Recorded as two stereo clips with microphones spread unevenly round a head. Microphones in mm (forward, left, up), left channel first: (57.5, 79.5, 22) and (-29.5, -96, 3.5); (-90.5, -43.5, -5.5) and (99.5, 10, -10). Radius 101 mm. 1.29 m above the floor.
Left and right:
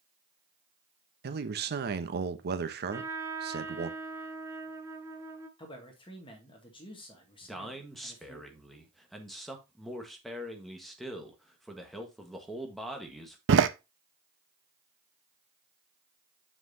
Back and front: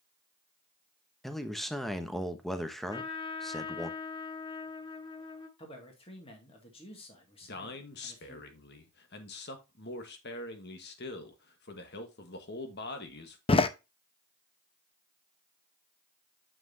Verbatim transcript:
Tell your sign, old weather shark, said one. However, three men of the Jews' side were saying, Dine and a few sparingly, and sup more sparingly still, for the health of the whole body is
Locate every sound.
1.2 s a man speaking: 75° right, 1.0 m
2.9 s a trumpet: 175° left, 0.9 m
5.6 s a man speaking: 130° left, 2.5 m
7.4 s a man speaking: 155° left, 1.5 m
13.5 s a door slam: 105° right, 0.7 m